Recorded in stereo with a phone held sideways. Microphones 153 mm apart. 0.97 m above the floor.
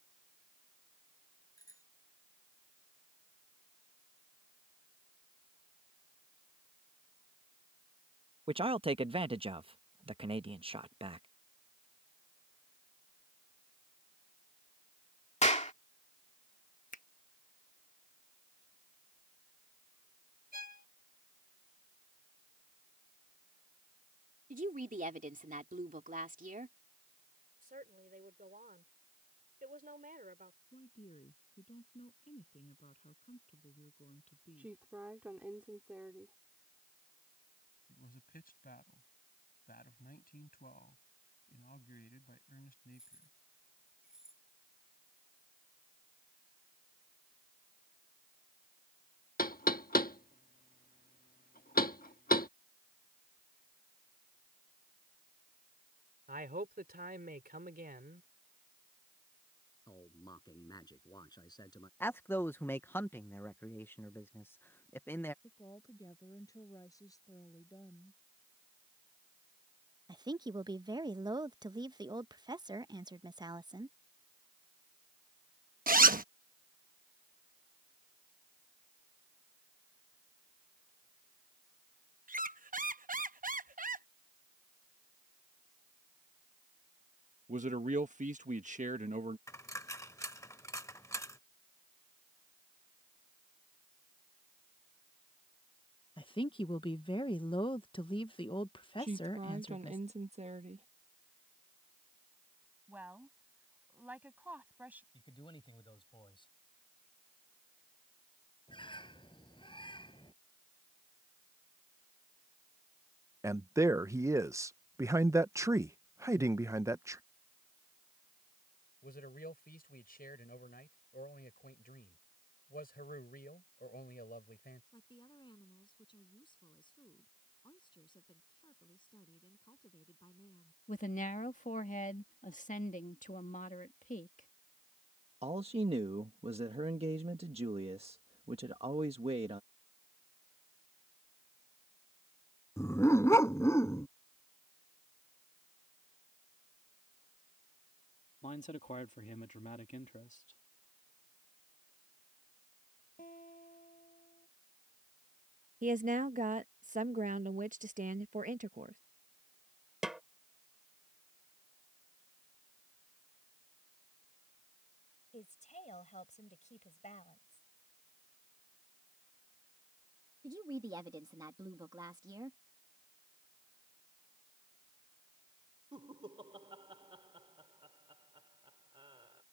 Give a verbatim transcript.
Which I'll take advantage of, the Canadian shot back. Did you read the evidence in that blue book last year? Certainly they would go on. It was no matter about... Why, dearie, you don't know anything about how comfortable we're going to be. She thrived on insincerity. It was a pitched battle, that of nineteen twelve, inaugurated by Ernest Napier. I hope the time may come again. Oh, mocking magic watch, I said to my... Ask those who make hunting their recreation or business, if in their... Stick all together until rice is thoroughly done. I think he will be very loath to leave the old professor, answered Miss Allison. Was it a real feast we had shared and over... I think he will be very loath to leave the old professor, answered on insincerity. Well, like a cloth brush... You could do anything with those boys. And there he is, behind that tree, hiding behind that tree. Was it a real feast we had shared an overnight, or only a quaint dream? Was Haru real, or only a lovely fancy? Like the other animals which are useful as food, oysters have been carefully studied and cultivated by man. With a narrow forehead ascending to a moderate peak. All she knew was that her engagement to Julius, which had always weighed on... Mines had acquired for him a dramatic interest. He has now got some ground on which to stand for intercourse. His tail helps him to keep his balance. Did you read the evidence in that blue book last year?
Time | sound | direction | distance
1.6 | a bicycle bell | 25° left (ahead or behind) | ?
8.5 | a man speaking | 35° right (ahead or behind) | ?
15.4 | a clap | 50° left (ahead or behind) | ?
16.9 | a finger snap | 60° left (ahead or behind) | ?
20.5 | a violin | 75° right (ahead or behind) | ?
24.5 | a woman speaking | 65° right (ahead or behind) | ?
27.6 | a woman speaking | 70° right (ahead or behind) | ?
30.7 | a woman speaking | 50° left (ahead or behind) | ?
34.6 | a woman speaking | 10° right (ahead or behind) | ?
37.9 | a man speaking | 70° left (ahead or behind) | ?
42.9 | keys jangling | 5° right (ahead or behind) | ?
49.4 | knocking | 75° left (ahead or behind) | ?
56.3 | a man speaking | 80° right | ?
59.9 | a man speaking | 25° left (ahead or behind) | ?
62.0 | a man speaking | 15° left (ahead or behind) | ?
65.4 | a woman speaking | 25° left (ahead or behind) | ?
70.1 | a woman speaking | 25° right (ahead or behind) | ?
75.9 | a zipper | 70° right (ahead or behind) | ?
82.3 | a squeak | 65° right (ahead or behind) | ?
87.5 | a man speaking | 55° right (ahead or behind) | ?
89.5 | a dropped coin | 20° left (ahead or behind) | ?
96.2 | a woman speaking | 35° left (ahead or behind) | ?
99.0 | a woman speaking | 45° right (ahead or behind) | ?
102.9 | a woman speaking | 10° right (ahead or behind) | ?
105.1 | a man speaking | 35° left (ahead or behind) | ?
108.7 | a bird | 35° left (ahead or behind) | ?
113.4 | a man speaking | 20° right (ahead or behind) | ?
119.0 | a man speaking | 80° left | ?
124.9 | a woman speaking | 30° left (ahead or behind) | ?
130.9 | a woman speaking | 60° left (ahead or behind) | ?
135.4 | a man speaking | 40° right (ahead or behind) | ?
142.8 | a dog barking | 20° left (ahead or behind) | ?
148.4 | a man speaking | 55° left (ahead or behind) | ?
153.2 | a guitar | 70° left (ahead or behind) | ?
155.8 | a woman speaking | 60° right (ahead or behind) | ?
160.0 | a snare drum | 5° right (ahead or behind) | ?
165.3 | a woman speaking | 50° left (ahead or behind) | ?
170.4 | a woman speaking | 25° right (ahead or behind) | ?
175.9 | laughter | 35° right (ahead or behind) | ?